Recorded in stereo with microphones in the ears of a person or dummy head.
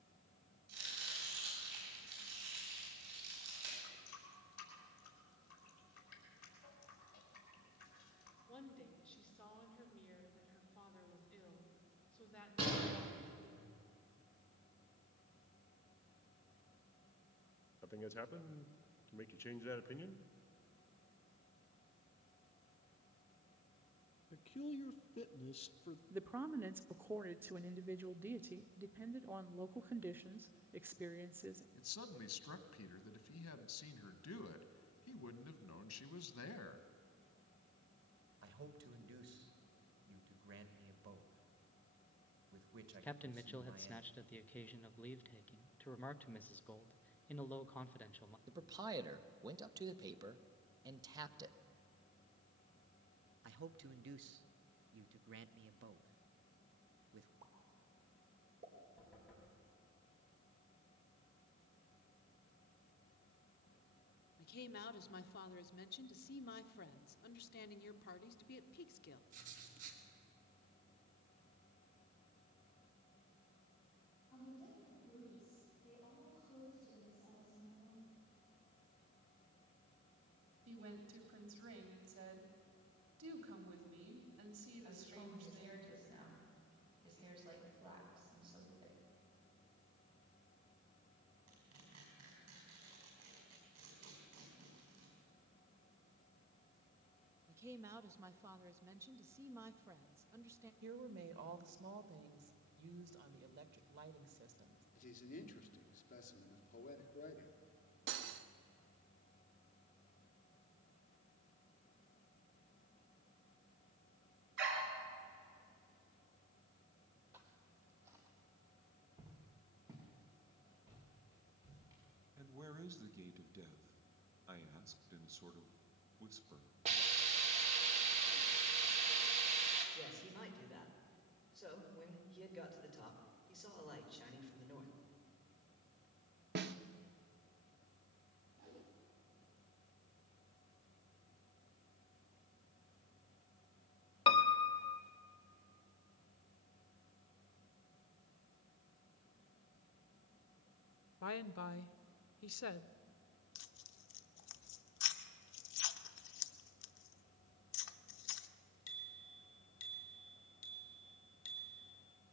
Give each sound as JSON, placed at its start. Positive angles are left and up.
{"t": 0.7, "sound": "chopping", "side_deg": -65, "distance_m": 9.0}
{"t": 3.8, "sound": "a running tap", "side_deg": 50, "distance_m": 4.5}
{"t": 8.5, "sound": "a woman speaking", "side_deg": 5, "distance_m": 3.5}
{"t": 12.6, "sound": "a door slam", "side_deg": -35, "distance_m": 10.0}
{"t": 17.8, "sound": "a man speaking", "side_deg": 10, "distance_m": 0.9}
{"t": 24.3, "sound": "a man speaking", "side_deg": 30, "distance_m": 0.7}
{"t": 26.1, "sound": "a woman speaking", "side_deg": -10, "distance_m": 0.6}
{"t": 31.8, "sound": "a man speaking", "side_deg": 75, "distance_m": 1.3}
{"t": 38.4, "sound": "a man speaking", "side_deg": -55, "distance_m": 1.7}
{"t": 43.0, "sound": "a man speaking", "side_deg": 5, "distance_m": 0.8}
{"t": 48.5, "sound": "a man speaking", "side_deg": -25, "distance_m": 0.9}
{"t": 53.4, "sound": "a man speaking", "side_deg": -60, "distance_m": 0.8}
{"t": 57.4, "sound": "a pop", "side_deg": -50, "distance_m": 3.0}
{"t": 59.0, "sound": "knocking", "side_deg": 0, "distance_m": 7.0}
{"t": 64.4, "sound": "a woman speaking", "side_deg": 50, "distance_m": 1.0}
{"t": 69.3, "sound": "writing", "side_deg": -45, "distance_m": 3.0}
{"t": 74.3, "sound": "a woman speaking", "side_deg": 0, "distance_m": 9.5}
{"t": 80.7, "sound": "a woman speaking", "side_deg": -65, "distance_m": 3.5}
{"t": 84.8, "sound": "a woman speaking", "side_deg": -30, "distance_m": 8.0}
{"t": 91.5, "sound": "tearing paper", "side_deg": -65, "distance_m": 5.5}
{"t": 97.5, "sound": "a woman speaking", "side_deg": -15, "distance_m": 0.9}
{"t": 100.8, "sound": "a woman speaking", "side_deg": -60, "distance_m": 1.4}
{"t": 105.0, "sound": "a man speaking", "side_deg": 40, "distance_m": 2.5}
{"t": 108.1, "sound": "cutlery clinking", "side_deg": -70, "distance_m": 1.1}
{"t": 114.6, "sound": "a dog barking", "side_deg": -70, "distance_m": 4.0}
{"t": 117.3, "sound": "footsteps", "side_deg": -15, "distance_m": 2.0}
{"t": 122.4, "sound": "a man speaking", "side_deg": -15, "distance_m": 1.3}
{"t": 126.8, "sound": "a hiss", "side_deg": -40, "distance_m": 3.0}
{"t": 129.9, "sound": "a man speaking", "side_deg": 0, "distance_m": 4.0}
{"t": 136.6, "sound": "a snare drum", "side_deg": -50, "distance_m": 0.9}
{"t": 138.6, "sound": "a whoosh", "side_deg": -70, "distance_m": 6.5}
{"t": 144.3, "sound": "a piano", "side_deg": 25, "distance_m": 0.9}
{"t": 151.2, "sound": "a woman speaking", "side_deg": 70, "distance_m": 0.6}
{"t": 153.6, "sound": "tearing paper", "side_deg": 65, "distance_m": 0.9}
{"t": 158.9, "sound": "a bicycle bell", "side_deg": 40, "distance_m": 3.5}